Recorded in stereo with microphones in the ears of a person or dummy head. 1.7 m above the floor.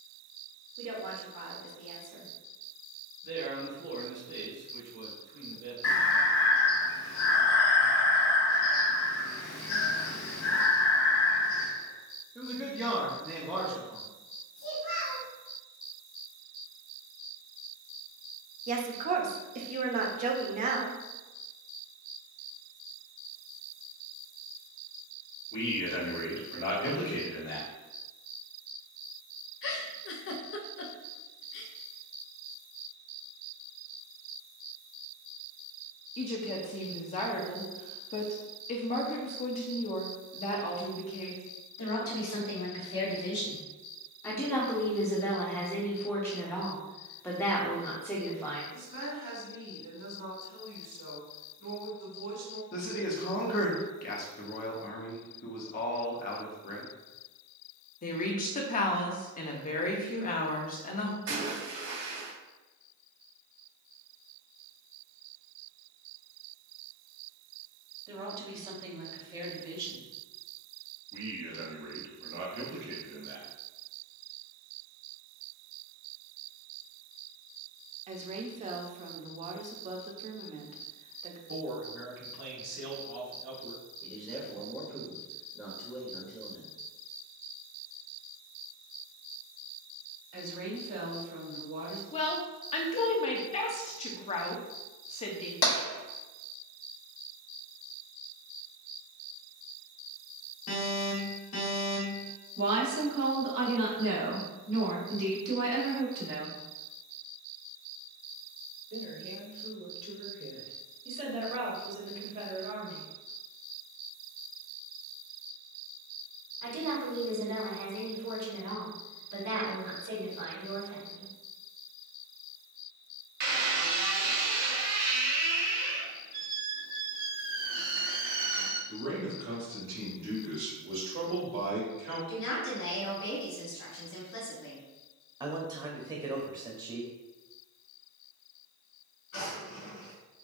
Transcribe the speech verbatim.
We don't want your bottom is the answer. They are on the floor in the States, which was between the beds. It was a good yarn named Archibald. Yes, of course, if you are not joking now. We, at any rate, are not implicated in that. Egypt had seemed desirable, but if Margaret was going to New York, that altered the case. There ought to be something like a fair division. I do not believe Isabella has any fortune at all, but that will not signify. This man has need and does not tell you so, nor would the voice nor... The city is conquered, gasped the royal army, who was all out of breath. They reached the palace in a very few hours, and the... There ought to be something like a fair division. We, at any rate, are not implicated in that. As rain fell from the waters above the firmament, the four American planes sailed off and upward. It is therefore more prudent not to wait until then. As rain fell from the waters... Well, I'm doing my best to grout, said David. Why so called, I do not know, nor, indeed, do I ever hope to know. Then her hand flew up to her head. You said that Ralph was in the Confederate Army. I do not believe Isabella has any fortune at all, but that will not signify in your family. The reign of Constantine Ducas was troubled by Count... Do not delay or obey these instructions implicitly. I want time to think it over, said she.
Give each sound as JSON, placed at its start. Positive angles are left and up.
{"t": 0.8, "sound": "a woman speaking", "side_deg": -70, "distance_m": 0.9}
{"t": 3.2, "sound": "a man speaking", "side_deg": -85, "distance_m": 1.5}
{"t": 5.8, "sound": "breathing", "side_deg": 65, "distance_m": 0.7}
{"t": 12.3, "sound": "a man speaking", "side_deg": 0, "distance_m": 0.7}
{"t": 14.6, "sound": "a child speaking", "side_deg": 45, "distance_m": 1.4}
{"t": 18.7, "sound": "a woman speaking", "side_deg": -40, "distance_m": 0.6}
{"t": 25.5, "sound": "a man speaking", "side_deg": 60, "distance_m": 1.1}
{"t": 29.6, "sound": "a giggle", "side_deg": 60, "distance_m": 0.5}
{"t": 36.2, "sound": "a woman speaking", "side_deg": 35, "distance_m": 0.5}
{"t": 41.8, "sound": "a woman speaking", "side_deg": 75, "distance_m": 1.3}
{"t": 44.2, "sound": "a woman speaking", "side_deg": 10, "distance_m": 0.8}
{"t": 48.7, "sound": "a woman speaking", "side_deg": -75, "distance_m": 2.0}
{"t": 52.7, "sound": "a man speaking", "side_deg": 45, "distance_m": 0.8}
{"t": 58.0, "sound": "a woman speaking", "side_deg": 40, "distance_m": 0.6}
{"t": 61.3, "sound": "a splash", "side_deg": -70, "distance_m": 1.7}
{"t": 68.1, "sound": "a woman speaking", "side_deg": -20, "distance_m": 1.1}
{"t": 71.1, "sound": "a man speaking", "side_deg": -65, "distance_m": 1.1}
{"t": 78.1, "sound": "a woman speaking", "side_deg": -30, "distance_m": 0.6}
{"t": 81.5, "sound": "a man speaking", "side_deg": -80, "distance_m": 1.5}
{"t": 84.0, "sound": "a man speaking", "side_deg": 5, "distance_m": 0.9}
{"t": 90.3, "sound": "a woman speaking", "side_deg": -85, "distance_m": 1.9}
{"t": 92.1, "sound": "a woman speaking", "side_deg": 35, "distance_m": 0.5}
{"t": 95.6, "sound": "tapping", "side_deg": 55, "distance_m": 1.1}
{"t": 100.7, "sound": "an alarm", "side_deg": 85, "distance_m": 1.3}
{"t": 102.6, "sound": "a woman speaking", "side_deg": -70, "distance_m": 1.4}
{"t": 108.9, "sound": "a woman speaking", "side_deg": -70, "distance_m": 1.8}
{"t": 111.0, "sound": "a woman speaking", "side_deg": -35, "distance_m": 1.4}
{"t": 116.6, "sound": "a woman speaking", "side_deg": -80, "distance_m": 1.5}
{"t": 123.4, "sound": "a squeak", "side_deg": -50, "distance_m": 1.3}
{"t": 128.9, "sound": "a man speaking", "side_deg": -65, "distance_m": 1.9}
{"t": 132.3, "sound": "a woman speaking", "side_deg": 70, "distance_m": 1.5}
{"t": 135.4, "sound": "a man speaking", "side_deg": -20, "distance_m": 0.7}
{"t": 139.3, "sound": "a drawer", "side_deg": 60, "distance_m": 1.6}